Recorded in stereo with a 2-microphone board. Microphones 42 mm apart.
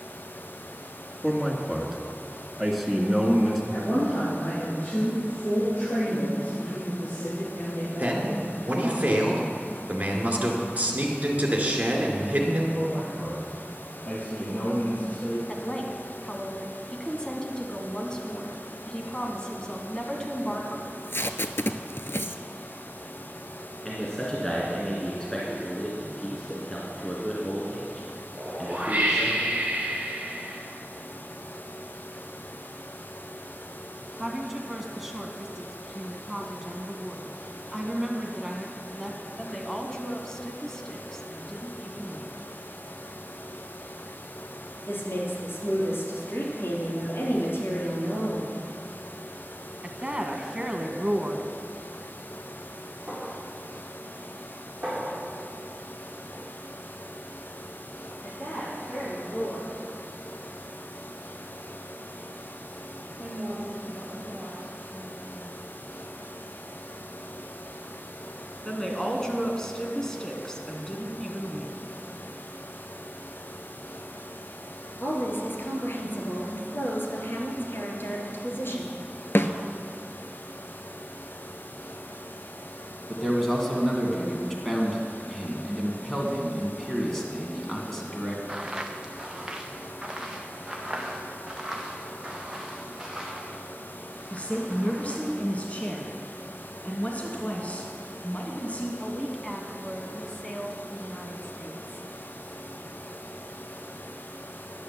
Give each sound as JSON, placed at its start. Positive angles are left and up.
{"t": 1.2, "sound": "a man speaking", "side_deg": 0, "distance_m": 1.9}
{"t": 3.7, "sound": "a woman speaking", "side_deg": 40, "distance_m": 5.5}
{"t": 8.0, "sound": "a man speaking", "side_deg": -35, "distance_m": 2.0}
{"t": 12.8, "sound": "a man speaking", "side_deg": 45, "distance_m": 5.0}
{"t": 15.5, "sound": "a woman speaking", "side_deg": 20, "distance_m": 1.3}
{"t": 20.9, "sound": "tape being pulled", "side_deg": 75, "distance_m": 0.6}
{"t": 23.9, "sound": "a man speaking", "side_deg": 15, "distance_m": 1.8}
{"t": 28.4, "sound": "a whoosh", "side_deg": -35, "distance_m": 2.5}
{"t": 34.2, "sound": "a woman speaking", "side_deg": -10, "distance_m": 1.1}
{"t": 39.4, "sound": "a woman speaking", "side_deg": 15, "distance_m": 1.2}
{"t": 44.9, "sound": "a woman speaking", "side_deg": 70, "distance_m": 4.0}
{"t": 49.8, "sound": "a woman speaking", "side_deg": -20, "distance_m": 1.0}
{"t": 53.1, "sound": "a clink", "side_deg": -15, "distance_m": 5.5}
{"t": 58.2, "sound": "a woman speaking", "side_deg": 65, "distance_m": 5.0}
{"t": 63.2, "sound": "a woman speaking", "side_deg": -25, "distance_m": 4.0}
{"t": 68.7, "sound": "a woman speaking", "side_deg": 15, "distance_m": 1.7}
{"t": 75.0, "sound": "a woman speaking", "side_deg": 65, "distance_m": 2.5}
{"t": 79.3, "sound": "a snare drum", "side_deg": 70, "distance_m": 0.6}
{"t": 83.1, "sound": "a man speaking", "side_deg": 10, "distance_m": 1.8}
{"t": 88.5, "sound": "footsteps", "side_deg": -10, "distance_m": 1.4}
{"t": 94.3, "sound": "a woman speaking", "side_deg": 35, "distance_m": 2.0}
{"t": 99.0, "sound": "a woman speaking", "side_deg": 15, "distance_m": 1.4}